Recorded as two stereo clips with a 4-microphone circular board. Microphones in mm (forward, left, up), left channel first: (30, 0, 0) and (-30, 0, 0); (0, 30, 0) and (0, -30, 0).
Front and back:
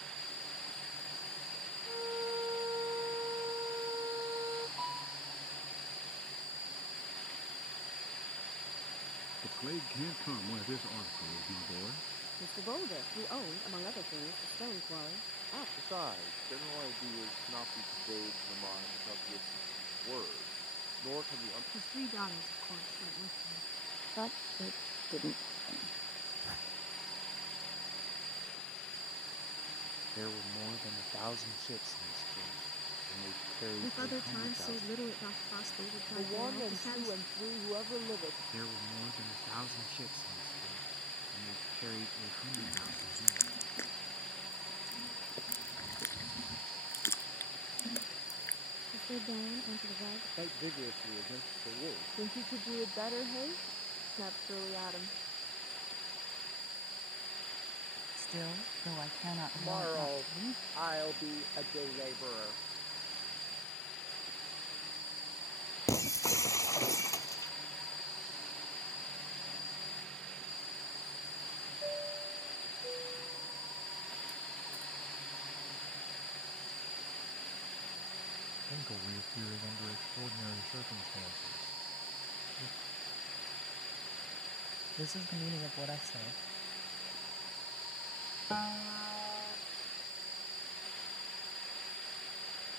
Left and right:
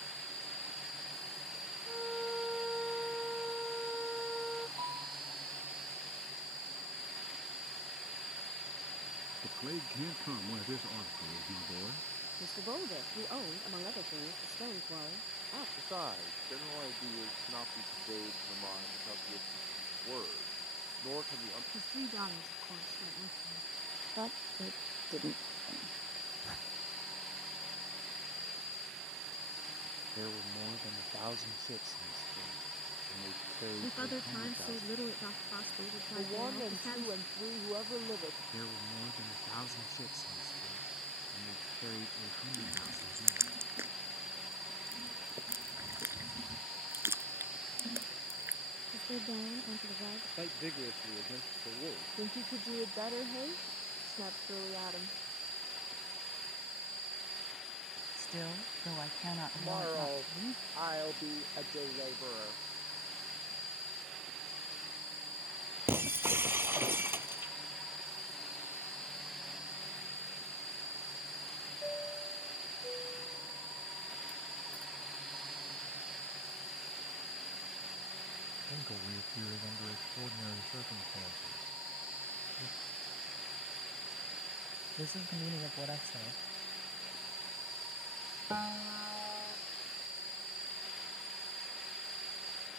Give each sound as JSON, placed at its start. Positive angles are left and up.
{"t": 1.9, "sound": "a violin", "azimuth_deg": 180}
{"t": 4.8, "sound": "a piano", "azimuth_deg": -100}
{"t": 9.4, "sound": "a man speaking", "azimuth_deg": -55}
{"t": 12.4, "sound": "a woman speaking", "azimuth_deg": -65}
{"t": 15.8, "sound": "a man speaking", "azimuth_deg": -140}
{"t": 21.7, "sound": "a woman speaking", "azimuth_deg": -70}
{"t": 24.2, "sound": "a woman speaking", "azimuth_deg": -70}
{"t": 26.4, "sound": "a whoosh", "azimuth_deg": 160}
{"t": 30.1, "sound": "a man speaking", "azimuth_deg": -85}
{"t": 33.8, "sound": "a woman speaking", "azimuth_deg": 30}
{"t": 36.1, "sound": "a woman speaking", "azimuth_deg": -140}
{"t": 38.5, "sound": "a man speaking", "azimuth_deg": 115}
{"t": 42.5, "sound": "crushing", "azimuth_deg": -45}
{"t": 48.9, "sound": "a woman speaking", "azimuth_deg": -150}
{"t": 50.4, "sound": "a man speaking", "azimuth_deg": -175}
{"t": 52.2, "sound": "a woman speaking", "azimuth_deg": -115}
{"t": 58.2, "sound": "a woman speaking", "azimuth_deg": 165}
{"t": 59.5, "sound": "a woman speaking", "azimuth_deg": -110}
{"t": 65.9, "sound": "breaking glass", "azimuth_deg": -35}
{"t": 71.8, "sound": "a chime", "azimuth_deg": 145}
{"t": 78.7, "sound": "a man speaking", "azimuth_deg": 115}
{"t": 85.0, "sound": "a man speaking", "azimuth_deg": -90}
{"t": 88.5, "sound": "a piano", "azimuth_deg": -95}